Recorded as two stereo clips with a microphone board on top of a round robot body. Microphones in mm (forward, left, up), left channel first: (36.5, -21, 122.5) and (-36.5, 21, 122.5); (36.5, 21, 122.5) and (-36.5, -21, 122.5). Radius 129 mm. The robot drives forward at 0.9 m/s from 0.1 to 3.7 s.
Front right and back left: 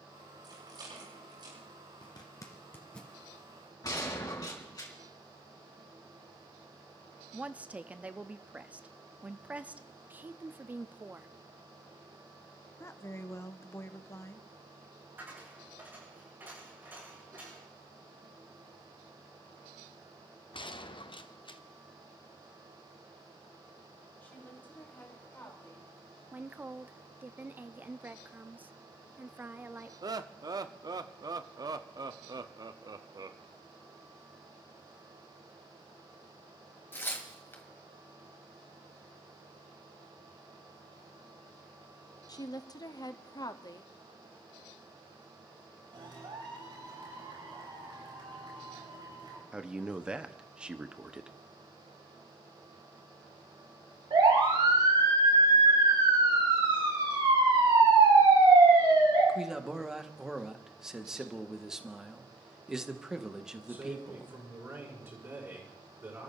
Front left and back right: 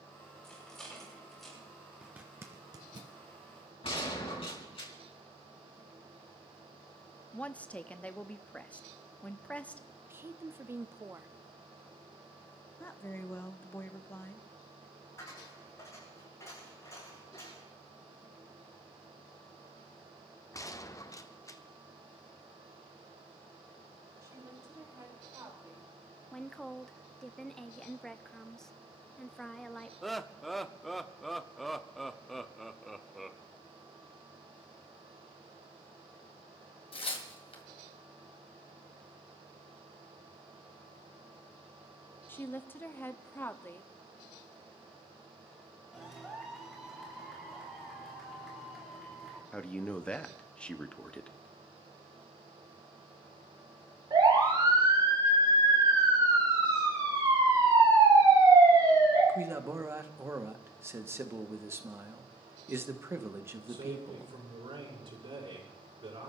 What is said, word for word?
Once taken, they will be pressed. When pressed, hate them for being poor. Not very well, the boy replied. She lifted her head proudly. When cold, dip in egg and breadcrumbs, and fry a light... She lifted her head proudly. How do you know that? She retorted. Qui laborat orat, said Sybil with a smile, is the privilege of the people. From the rain today that I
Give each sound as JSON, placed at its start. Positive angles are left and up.
{"t": 0.4, "sound": "a rattle", "azimuth_deg": 110, "distance_m": 7.0}
{"t": 2.0, "sound": "a zipper", "azimuth_deg": -70, "distance_m": 1.3}
{"t": 3.8, "sound": "a gunshot", "azimuth_deg": 15, "distance_m": 3.5}
{"t": 7.3, "sound": "a woman speaking", "azimuth_deg": 90, "distance_m": 0.8}
{"t": 10.1, "sound": "a woman speaking", "azimuth_deg": -170, "distance_m": 0.7}
{"t": 12.8, "sound": "a woman speaking", "azimuth_deg": -10, "distance_m": 1.3}
{"t": 15.2, "sound": "a dropped coin", "azimuth_deg": 80, "distance_m": 7.0}
{"t": 20.5, "sound": "a gunshot", "azimuth_deg": -20, "distance_m": 1.0}
{"t": 24.2, "sound": "a woman speaking", "azimuth_deg": -100, "distance_m": 4.0}
{"t": 26.3, "sound": "a woman speaking", "azimuth_deg": 105, "distance_m": 0.7}
{"t": 30.0, "sound": "laughter", "azimuth_deg": 120, "distance_m": 1.0}
{"t": 36.9, "sound": "tearing paper", "azimuth_deg": 35, "distance_m": 1.8}
{"t": 42.3, "sound": "a woman speaking", "azimuth_deg": -30, "distance_m": 1.1}
{"t": 45.9, "sound": "a clap", "azimuth_deg": 125, "distance_m": 6.0}
{"t": 49.5, "sound": "a man speaking", "azimuth_deg": 90, "distance_m": 1.1}
{"t": 54.1, "sound": "a siren", "azimuth_deg": 170, "distance_m": 7.0}
{"t": 59.3, "sound": "a man speaking", "azimuth_deg": -135, "distance_m": 1.4}
{"t": 63.7, "sound": "a man speaking", "azimuth_deg": -150, "distance_m": 6.0}